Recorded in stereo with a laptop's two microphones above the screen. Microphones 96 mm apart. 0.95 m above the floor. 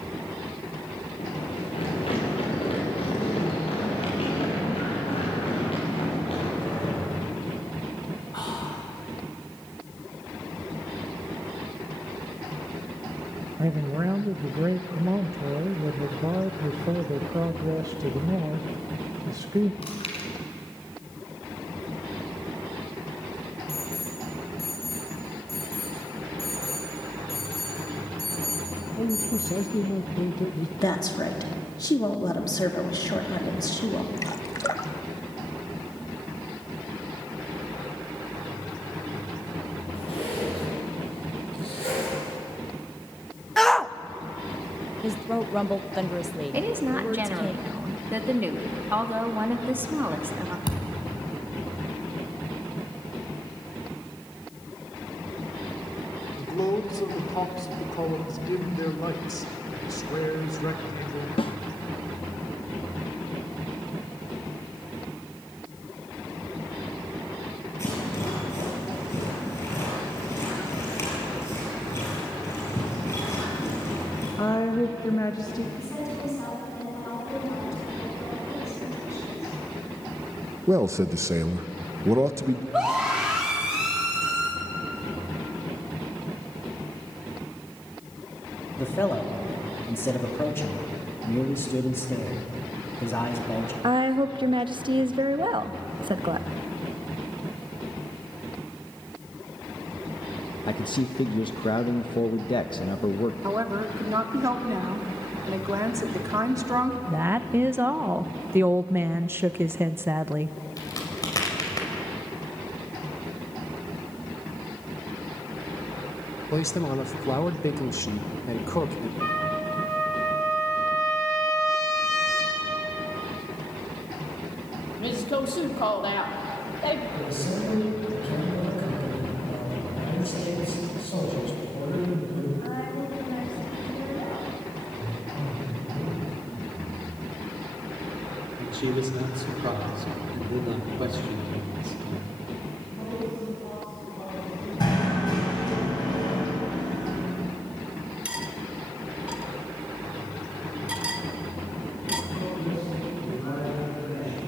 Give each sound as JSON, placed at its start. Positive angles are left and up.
{"t": 1.2, "sound": "running footsteps", "side_deg": 75, "distance_m": 6.5}
{"t": 6.6, "sound": "a gunshot", "side_deg": 60, "distance_m": 9.5}
{"t": 8.3, "sound": "whispering", "side_deg": 50, "distance_m": 4.0}
{"t": 13.6, "sound": "a man speaking", "side_deg": -40, "distance_m": 0.7}
{"t": 19.8, "sound": "chewing", "side_deg": 80, "distance_m": 4.5}
{"t": 23.7, "sound": "an alarm", "side_deg": 85, "distance_m": 9.0}
{"t": 29.0, "sound": "a man speaking", "side_deg": 40, "distance_m": 0.7}
{"t": 30.8, "sound": "a woman speaking", "side_deg": 40, "distance_m": 1.8}
{"t": 34.2, "sound": "dripping", "side_deg": 40, "distance_m": 1.0}
{"t": 40.0, "sound": "a zipper", "side_deg": 80, "distance_m": 10.0}
{"t": 43.6, "sound": "a shout", "side_deg": 5, "distance_m": 0.6}
{"t": 45.0, "sound": "a woman speaking", "side_deg": -5, "distance_m": 0.6}
{"t": 46.5, "sound": "a woman speaking", "side_deg": -25, "distance_m": 2.0}
{"t": 50.7, "sound": "a thud", "side_deg": 60, "distance_m": 3.5}
{"t": 56.4, "sound": "a man speaking", "side_deg": 40, "distance_m": 2.0}
{"t": 61.4, "sound": "a snare drum", "side_deg": 70, "distance_m": 0.5}
{"t": 67.8, "sound": "a rattle", "side_deg": 30, "distance_m": 9.0}
{"t": 74.4, "sound": "a woman speaking", "side_deg": 40, "distance_m": 1.2}
{"t": 75.7, "sound": "a woman speaking", "side_deg": 35, "distance_m": 8.5}
{"t": 80.7, "sound": "a man speaking", "side_deg": -30, "distance_m": 0.8}
{"t": 82.7, "sound": "a scream", "side_deg": -10, "distance_m": 2.5}
{"t": 88.8, "sound": "a man speaking", "side_deg": 25, "distance_m": 1.8}
{"t": 93.8, "sound": "a woman speaking", "side_deg": -60, "distance_m": 0.7}
{"t": 100.7, "sound": "a man speaking", "side_deg": 55, "distance_m": 0.7}
{"t": 103.4, "sound": "a woman speaking", "side_deg": -35, "distance_m": 2.0}
{"t": 107.1, "sound": "a woman speaking", "side_deg": -25, "distance_m": 0.6}
{"t": 110.8, "sound": "a crack", "side_deg": 40, "distance_m": 5.0}
{"t": 116.5, "sound": "a man speaking", "side_deg": 30, "distance_m": 0.6}
{"t": 119.2, "sound": "a trumpet", "side_deg": 35, "distance_m": 5.0}
{"t": 125.0, "sound": "a woman speaking", "side_deg": 60, "distance_m": 2.5}
{"t": 127.1, "sound": "a man speaking", "side_deg": 80, "distance_m": 7.0}
{"t": 132.6, "sound": "a woman speaking", "side_deg": 55, "distance_m": 6.0}
{"t": 135.0, "sound": "a man speaking", "side_deg": 10, "distance_m": 3.5}
{"t": 138.6, "sound": "a man speaking", "side_deg": -65, "distance_m": 2.0}
{"t": 142.8, "sound": "a man speaking", "side_deg": 45, "distance_m": 6.5}
{"t": 144.8, "sound": "knocking", "side_deg": 50, "distance_m": 5.5}
{"t": 148.2, "sound": "cutlery clinking", "side_deg": -15, "distance_m": 1.0}
{"t": 152.3, "sound": "a man speaking", "side_deg": 40, "distance_m": 7.5}